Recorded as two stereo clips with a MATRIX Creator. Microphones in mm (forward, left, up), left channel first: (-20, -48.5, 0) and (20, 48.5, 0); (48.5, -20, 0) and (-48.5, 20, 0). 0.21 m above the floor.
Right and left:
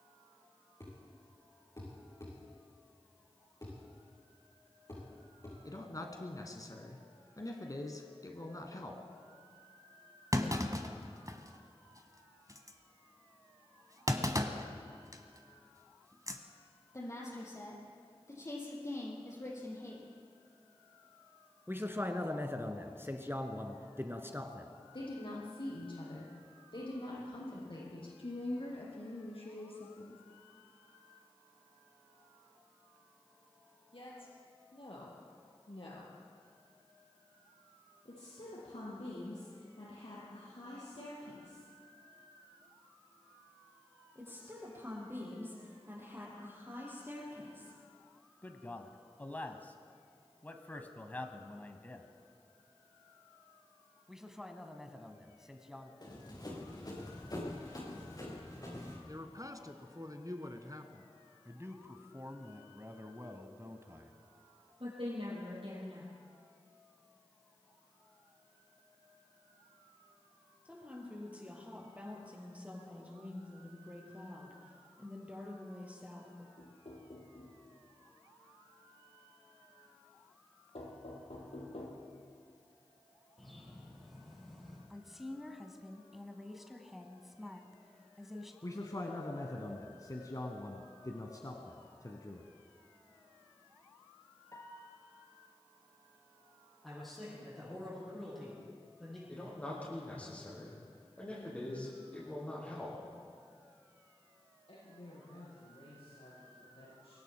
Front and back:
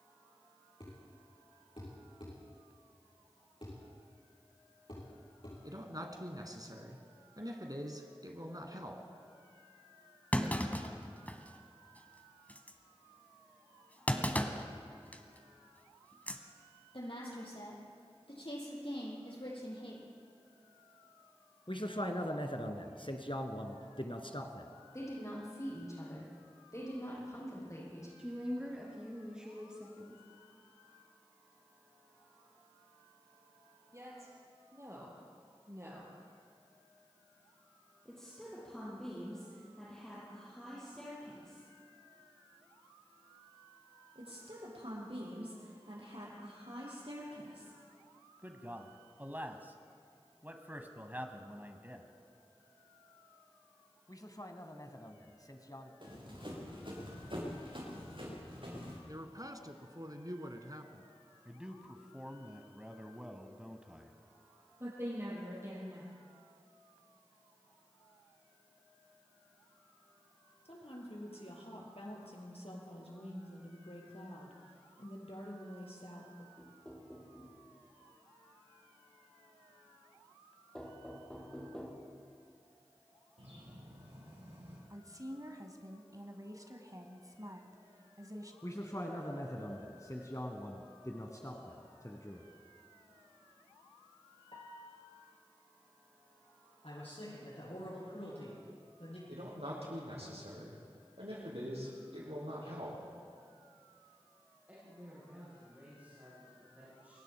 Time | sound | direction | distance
0.8 | a thud | 55° right | 7 m
5.7 | a man speaking | 160° right | 2.5 m
10.3 | a clunk | 45° left | 1.4 m
16.9 | a woman speaking | 50° right | 6.5 m
21.7 | a man speaking | straight ahead | 2 m
24.9 | a woman speaking | 80° right | 9 m
28.2 | a woman speaking | 120° right | 3 m
33.9 | a woman speaking | 140° right | 5 m
38.0 | a woman speaking | 105° right | 6.5 m
44.1 | a woman speaking | 135° left | 7.5 m
48.4 | a man speaking | 160° right | 1.5 m
54.1 | a man speaking | 15° right | 1.6 m
56.0 | running footsteps | 160° right | 7.5 m
59.1 | a man speaking | 115° left | 1.7 m
61.5 | a man speaking | 85° left | 1.4 m
64.8 | a woman speaking | 95° left | 6 m
70.7 | a woman speaking | 10° right | 5.5 m
76.6 | knocking | 105° right | 4 m
83.4 | a bird | 160° left | 6.5 m
84.9 | a woman speaking | 155° left | 1.5 m
88.6 | a man speaking | 70° right | 1.6 m
94.5 | a piano | 55° right | 3 m
96.8 | a man speaking | 25° right | 8.5 m
99.3 | a man speaking | 170° left | 9 m
104.7 | a man speaking | 125° right | 10 m